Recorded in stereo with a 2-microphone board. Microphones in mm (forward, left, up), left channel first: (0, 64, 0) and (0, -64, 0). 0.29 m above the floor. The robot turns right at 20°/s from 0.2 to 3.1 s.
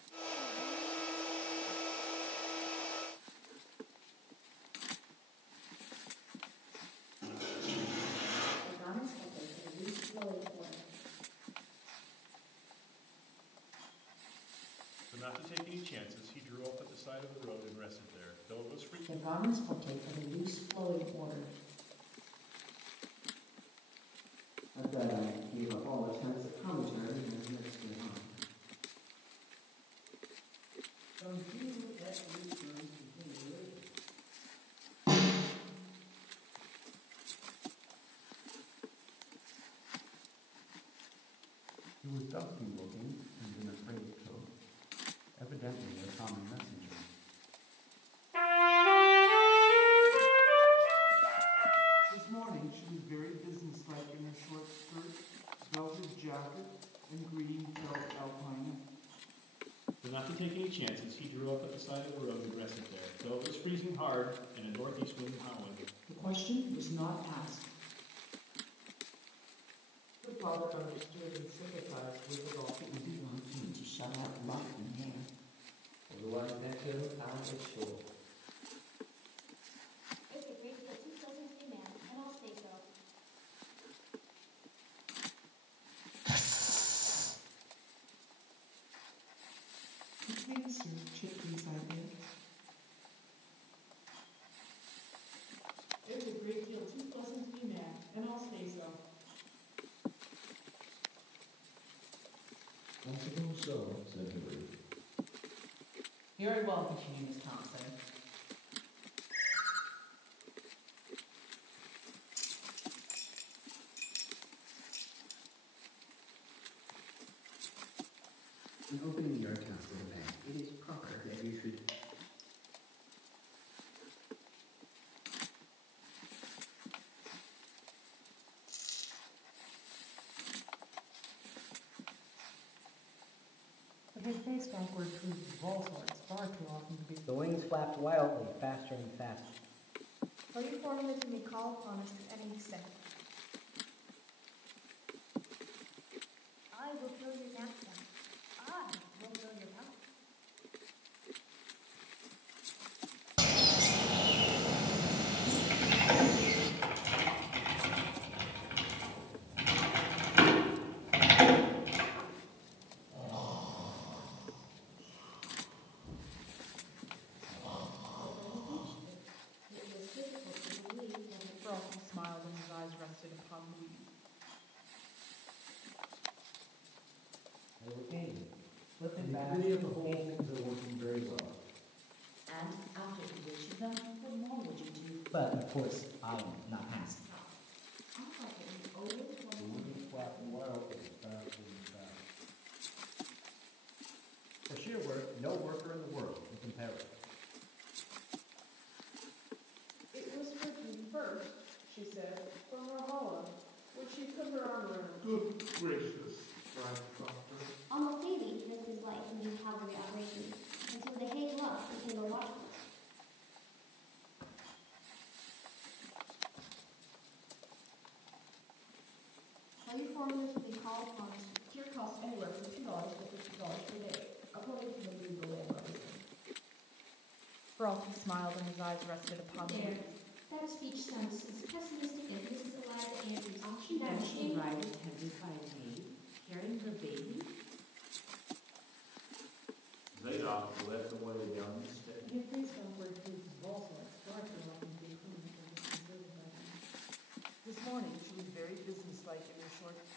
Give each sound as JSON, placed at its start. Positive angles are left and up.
{"t": 7.2, "sound": "a toilet flushing", "side_deg": -20, "distance_m": 5.0}
{"t": 8.7, "sound": "a woman speaking", "side_deg": 10, "distance_m": 5.5}
{"t": 15.1, "sound": "a man speaking", "side_deg": 0, "distance_m": 1.3}
{"t": 19.1, "sound": "a woman speaking", "side_deg": -45, "distance_m": 1.8}
{"t": 24.8, "sound": "a man speaking", "side_deg": 20, "distance_m": 3.0}
{"t": 31.2, "sound": "a man speaking", "side_deg": 5, "distance_m": 4.5}
{"t": 35.1, "sound": "a snare drum", "side_deg": -30, "distance_m": 2.0}
{"t": 42.0, "sound": "a man speaking", "side_deg": 15, "distance_m": 1.7}
{"t": 48.3, "sound": "a trumpet", "side_deg": -5, "distance_m": 3.0}
{"t": 52.1, "sound": "a woman speaking", "side_deg": 20, "distance_m": 2.5}
{"t": 57.8, "sound": "a running tap", "side_deg": 0, "distance_m": 1.6}
{"t": 60.0, "sound": "a man speaking", "side_deg": 50, "distance_m": 1.7}
{"t": 66.1, "sound": "a woman speaking", "side_deg": 30, "distance_m": 3.5}
{"t": 70.2, "sound": "a woman speaking", "side_deg": 50, "distance_m": 2.5}
{"t": 72.8, "sound": "a woman speaking", "side_deg": 55, "distance_m": 1.5}
{"t": 76.1, "sound": "a man speaking", "side_deg": -50, "distance_m": 2.5}
{"t": 80.3, "sound": "a woman speaking", "side_deg": -50, "distance_m": 2.0}
{"t": 86.2, "sound": "a hiss", "side_deg": -35, "distance_m": 0.6}
{"t": 90.2, "sound": "a woman speaking", "side_deg": -60, "distance_m": 2.0}
{"t": 96.0, "sound": "a woman speaking", "side_deg": -60, "distance_m": 3.0}
{"t": 103.0, "sound": "a man speaking", "side_deg": 20, "distance_m": 4.0}
{"t": 106.4, "sound": "a woman speaking", "side_deg": -45, "distance_m": 2.0}
{"t": 109.3, "sound": "a ringtone", "side_deg": 20, "distance_m": 1.1}
{"t": 112.4, "sound": "keys jangling", "side_deg": 25, "distance_m": 0.8}
{"t": 118.9, "sound": "a man speaking", "side_deg": 30, "distance_m": 3.5}
{"t": 121.9, "sound": "dripping", "side_deg": 35, "distance_m": 0.8}
{"t": 128.7, "sound": "a dropped coin", "side_deg": 25, "distance_m": 0.6}
{"t": 134.2, "sound": "a woman speaking", "side_deg": -25, "distance_m": 1.2}
{"t": 137.3, "sound": "a man speaking", "side_deg": 20, "distance_m": 0.9}
{"t": 140.5, "sound": "a woman speaking", "side_deg": -25, "distance_m": 1.5}
{"t": 146.7, "sound": "a woman speaking", "side_deg": -20, "distance_m": 1.5}
{"t": 153.4, "sound": "a bird", "side_deg": -35, "distance_m": 1.5}
{"t": 155.7, "sound": "typing on a keyboard", "side_deg": -20, "distance_m": 2.0}
{"t": 162.2, "sound": "snoring", "side_deg": -30, "distance_m": 5.0}
{"t": 168.2, "sound": "a woman speaking", "side_deg": -55, "distance_m": 2.0}
{"t": 171.6, "sound": "a woman speaking", "side_deg": -5, "distance_m": 1.4}
{"t": 177.8, "sound": "a man speaking", "side_deg": -35, "distance_m": 1.4}
{"t": 179.2, "sound": "a man speaking", "side_deg": -20, "distance_m": 4.5}
{"t": 182.5, "sound": "a woman speaking", "side_deg": 0, "distance_m": 5.0}
{"t": 185.3, "sound": "a man speaking", "side_deg": 40, "distance_m": 1.7}
{"t": 187.3, "sound": "a woman speaking", "side_deg": -45, "distance_m": 3.0}
{"t": 189.6, "sound": "a man speaking", "side_deg": 10, "distance_m": 1.8}
{"t": 194.7, "sound": "a man speaking", "side_deg": 20, "distance_m": 1.3}
{"t": 200.1, "sound": "a woman speaking", "side_deg": -20, "distance_m": 5.0}
{"t": 205.2, "sound": "a man speaking", "side_deg": -45, "distance_m": 3.5}
{"t": 207.9, "sound": "a woman speaking", "side_deg": -65, "distance_m": 2.5}
{"t": 214.4, "sound": "a drawer", "side_deg": 40, "distance_m": 1.5}
{"t": 219.9, "sound": "a woman speaking", "side_deg": 35, "distance_m": 1.9}
{"t": 221.7, "sound": "a woman speaking", "side_deg": -30, "distance_m": 4.0}
{"t": 227.8, "sound": "a woman speaking", "side_deg": 20, "distance_m": 1.0}
{"t": 229.5, "sound": "a woman speaking", "side_deg": 30, "distance_m": 5.0}
{"t": 233.6, "sound": "a woman speaking", "side_deg": -10, "distance_m": 3.5}
{"t": 240.1, "sound": "a man speaking", "side_deg": -25, "distance_m": 3.5}
{"t": 242.2, "sound": "a woman speaking", "side_deg": -25, "distance_m": 4.0}
{"t": 247.7, "sound": "a woman speaking", "side_deg": 25, "distance_m": 1.2}